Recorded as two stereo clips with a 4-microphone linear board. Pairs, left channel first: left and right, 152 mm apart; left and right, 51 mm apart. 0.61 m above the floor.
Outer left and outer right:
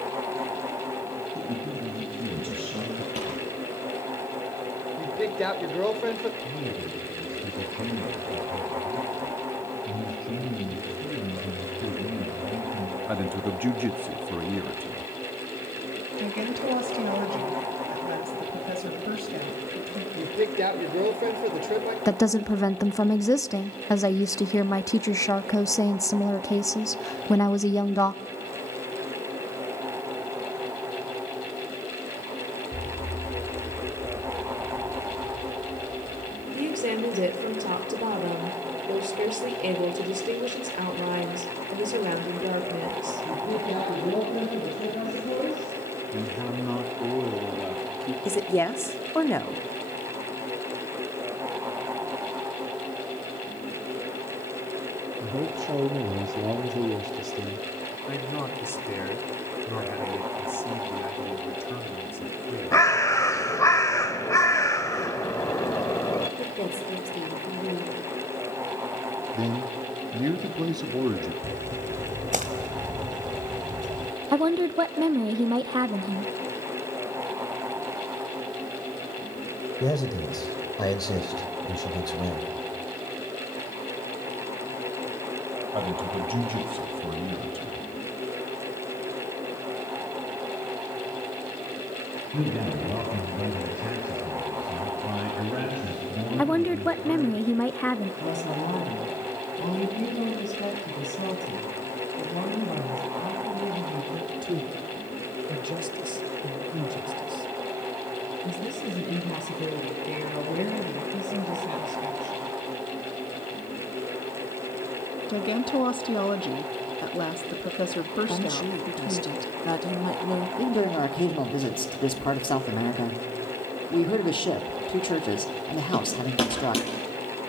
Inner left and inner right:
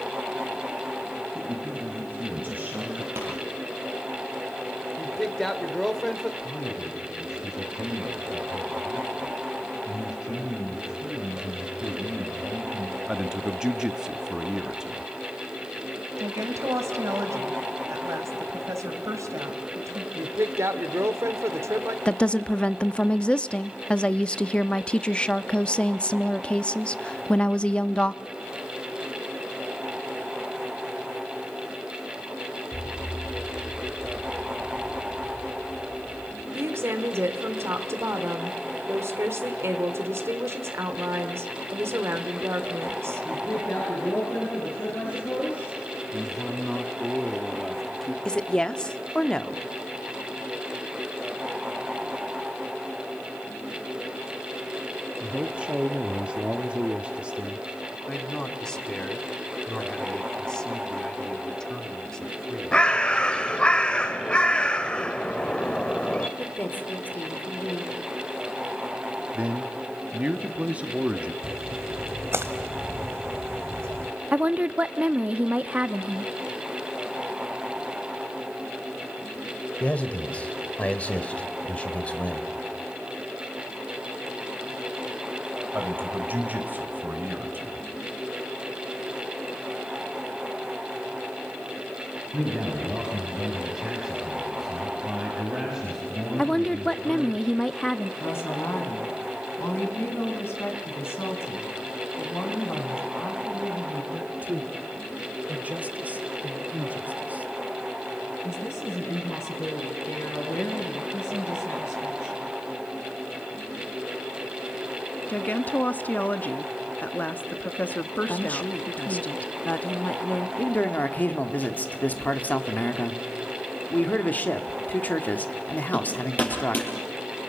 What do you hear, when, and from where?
1.4 s a woman speaking: 40° right (ahead or behind), 8.5 m; by 3.0 s 35° right (ahead or behind), 7 m
3.1 s a pop: 50° right (ahead or behind), 8 m
5.0 s a woman speaking: 5° left (ahead or behind), 2.0 m
6.4 s a man speaking: 75° left (ahead or behind), 5.5 m
13.1 s a man speaking: 15° right (ahead or behind), 0.7 m
16.2 s a woman speaking: 80° right, 3 m
20.2 s a woman speaking: 65° right (ahead or behind), 1.6 m
22.1 s a woman speaking: 20° left (ahead or behind), 0.5 m
32.7 s an explosion: 80° right, 1.7 m
36.5 s a woman speaking: 55° right (ahead or behind), 1.9 m
43.2 s a woman speaking: 50° left (ahead or behind), 8.5 m
46.1 s a man speaking: 5° left (ahead or behind), 1.4 m
48.2 s a woman speaking: 15° left (ahead or behind), 1.0 m
55.2 s a man speaking: 25° right (ahead or behind), 1.0 m
58.1 s a man speaking: 15° left (ahead or behind), 1.6 m
62.7 s a bird: 20° left (ahead or behind), 1.3 m
66.4 s a woman speaking: 40° left (ahead or behind), 2 m
69.3 s a man speaking: 25° right (ahead or behind), 1.3 m
71.4 s a splash: 55° right (ahead or behind), 1.5 m
74.3 s a woman speaking: 30° right (ahead or behind), 0.8 m
79.8 s a man speaking: 25° left (ahead or behind), 2.5 m
85.7 s a man speaking: 40° right (ahead or behind), 3 m
92.3 s a man speaking: 10° right (ahead or behind), 5 m
96.4 s a woman speaking: 10° left (ahead or behind), 0.6 m
98.2 s a woman speaking: 50° left (ahead or behind), 4.5 m
104.1 s a man speaking: 30° right (ahead or behind), 1.7 m
108.4 s a woman speaking: 55° left (ahead or behind), 8 m
115.3 s a woman speaking: 35° left (ahead or behind), 0.8 m
118.3 s a woman speaking: 30° left (ahead or behind), 0.6 m
120.6 s a man speaking: 35° left (ahead or behind), 1.4 m
125.9 s hammering: 40° left (ahead or behind), 6 m